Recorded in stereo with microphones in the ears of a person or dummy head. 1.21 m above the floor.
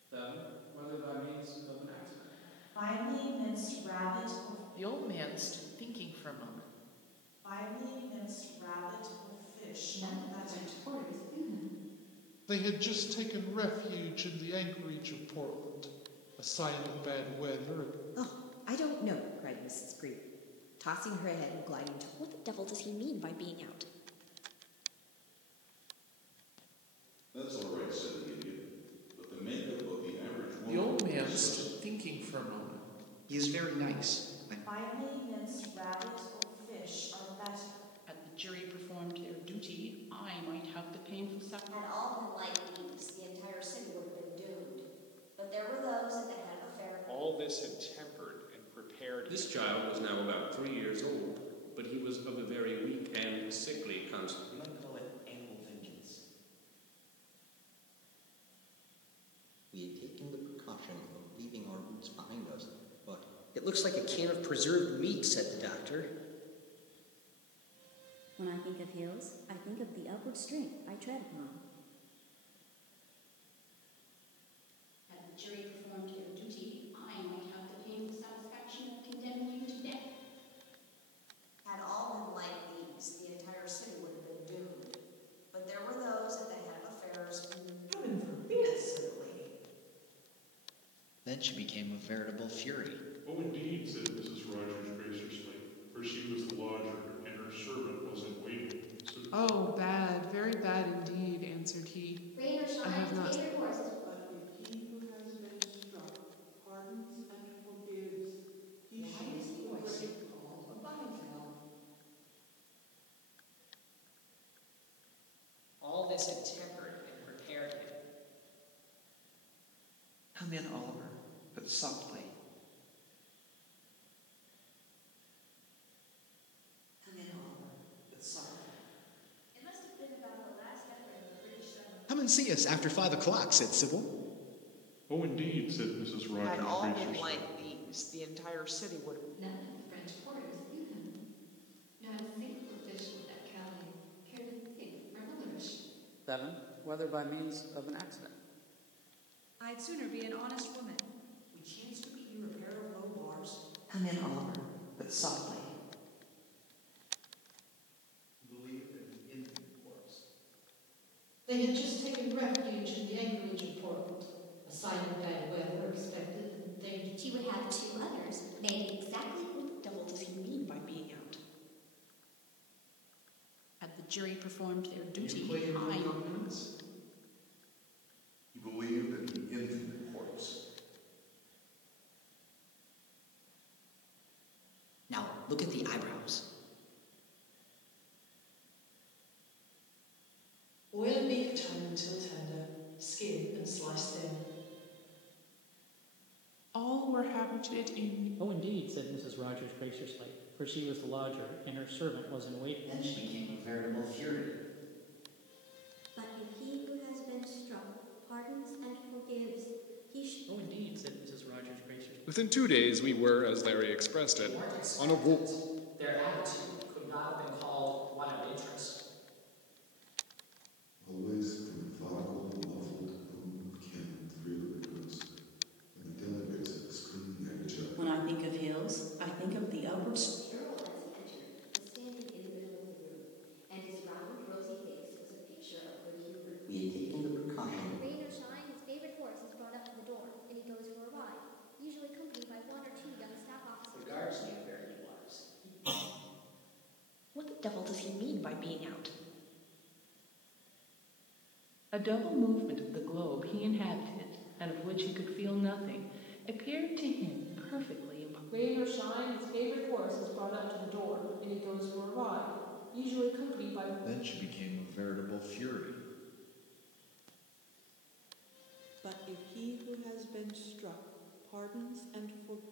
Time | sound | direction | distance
0.1 | a man speaking | 75° right (ahead or behind) | 2.5 m
2.8 | a woman speaking | 60° left (ahead or behind) | 3 m
4.7 | a woman speaking | 15° left (ahead or behind) | 1.2 m
7.4 | a woman speaking | 85° left | 4 m
9.9 | a woman speaking | 35° right (ahead or behind) | 2.5 m
12.5 | a man speaking | 25° left (ahead or behind) | 1.1 m
18.2 | a woman speaking | 60° left (ahead or behind) | 0.6 m
22.2 | a woman speaking | 25° left (ahead or behind) | 0.6 m
27.3 | a man speaking | 10° left (ahead or behind) | 2.5 m
30.7 | a woman speaking | 45° right (ahead or behind) | 1.2 m
33.3 | a man speaking | 60° right (ahead or behind) | 1.3 m
34.7 | a woman speaking | 5° right (ahead or behind) | 2.5 m
38.1 | a woman speaking | centre (ahead or behind) | 1.8 m
41.7 | a woman speaking | 35° right (ahead or behind) | 3.5 m
47.1 | a man speaking | centre (ahead or behind) | 1.3 m
49.3 | a man speaking | 70° right (ahead or behind) | 1.1 m
54.5 | a man speaking | 10° left (ahead or behind) | 3 m
59.7 | a man speaking | 25° right (ahead or behind) | 1.3 m
63.5 | a man speaking | 50° left (ahead or behind) | 1.0 m
68.4 | a woman speaking | 40° right (ahead or behind) | 0.5 m
75.1 | a woman speaking | 65° left (ahead or behind) | 4 m
81.7 | a woman speaking | 70° left (ahead or behind) | 2.5 m
87.9 | a woman speaking | 60° right (ahead or behind) | 3.5 m
91.2 | a man speaking | 45° left (ahead or behind) | 1.1 m
93.2 | a man speaking | centre (ahead or behind) | 5 m
99.3 | a woman speaking | 85° left | 0.7 m
102.4 | a woman speaking | 75° left (ahead or behind) | 4 m
104.0 | a woman speaking | 20° right (ahead or behind) | 3.5 m
108.9 | a woman speaking | 10° right (ahead or behind) | 5 m
115.8 | a man speaking | 70° left (ahead or behind) | 2.5 m
120.3 | a woman speaking | 5° right (ahead or behind) | 1.4 m
127.0 | a woman speaking | 40° right (ahead or behind) | 3.5 m
129.5 | a woman speaking | 70° left (ahead or behind) | 3 m
132.1 | a man speaking | 50° left (ahead or behind) | 0.8 m
135.1 | a man speaking | 10° left (ahead or behind) | 1.4 m
136.4 | a woman speaking | 5° left (ahead or behind) | 1.0 m
139.3 | a woman speaking | 50° right (ahead or behind) | 4.5 m
146.3 | a man speaking | 15° right (ahead or behind) | 0.6 m
149.6 | a woman speaking | 60° right (ahead or behind) | 1.1 m
151.5 | a man speaking | 85° right | 2.5 m
153.9 | a woman speaking | 5° left (ahead or behind) | 1.3 m
158.4 | a man speaking | 10° left (ahead or behind) | 3.5 m
161.5 | a man speaking | 25° right (ahead or behind) | 4.5 m
167.2 | a woman speaking | 80° right | 2 m
169.5 | a woman speaking | 55° left (ahead or behind) | 1.9 m
173.8 | a woman speaking | 70° left (ahead or behind) | 0.8 m
175.1 | a man speaking | 10° left (ahead or behind) | 5 m
178.5 | a man speaking | 10° right (ahead or behind) | 2.5 m
185.1 | a man speaking | 75° left (ahead or behind) | 1.2 m
190.9 | a woman speaking | 45° left (ahead or behind) | 4 m
196.7 | a woman speaking | 90° left | 1.2 m
198.4 | a man speaking | 25° right (ahead or behind) | 0.5 m
202.8 | a man speaking | 40° right (ahead or behind) | 2.5 m
206.2 | a woman speaking | 70° right (ahead or behind) | 1.3 m
210.5 | a man speaking | 65° right (ahead or behind) | 1.4 m
212.3 | a man speaking | 60° left (ahead or behind) | 0.5 m
214.4 | a man speaking | 75° right (ahead or behind) | 3 m
221.0 | a man speaking | 85° left | 4 m
228.0 | a woman speaking | 45° right (ahead or behind) | 1.7 m
230.4 | a woman speaking | 40° left (ahead or behind) | 2 m
236.7 | a man speaking | 10° left (ahead or behind) | 2.5 m
238.0 | a woman speaking | 45° right (ahead or behind) | 0.9 m
243.9 | a man speaking | 20° left (ahead or behind) | 4.5 m
245.8 | a clunk | 5° right (ahead or behind) | 0.7 m
247.3 | a woman speaking | 5° left (ahead or behind) | 1.7 m
251.9 | a woman speaking | 5° right (ahead or behind) | 1.4 m
258.5 | a woman speaking | 30° right (ahead or behind) | 1.9 m
264.0 | a man speaking | 40° left (ahead or behind) | 0.7 m
269.0 | a woman speaking | 30° right (ahead or behind) | 0.7 m